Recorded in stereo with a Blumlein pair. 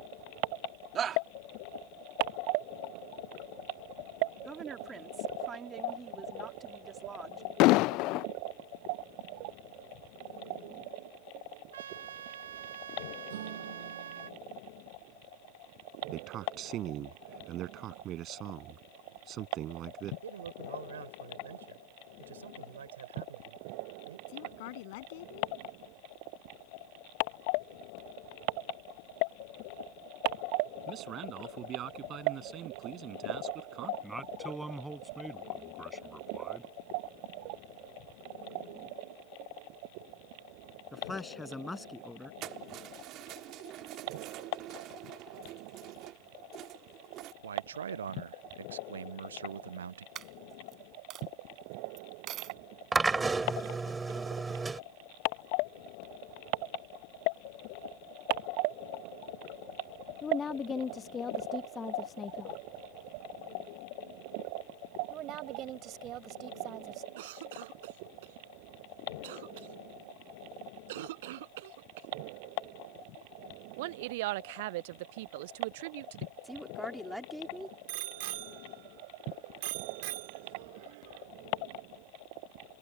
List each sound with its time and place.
0.9 s a shout: 25° right
4.5 s a woman speaking: 15° right
7.6 s an explosion: 40° left
11.7 s a trumpet: 65° right
13.3 s a guitar: 60° right
16.1 s a man speaking: 30° right
20.2 s a man speaking: 65° right
24.3 s a woman speaking: 50° left
30.9 s a man speaking: 30° right
34.0 s a man speaking: 5° right
40.9 s a man speaking: 10° left
42.4 s keys jangling: 35° right
47.4 s a man speaking: 70° right
50.1 s a dropped coin: 30° right
52.9 s a drill: 10° right
60.2 s a woman speaking: 20° left
65.1 s a woman speaking: 35° right
67.2 s a cough: 55° right
73.8 s a woman speaking: 50° right
76.4 s a woman speaking: straight ahead
77.9 s a bicycle bell: 50° right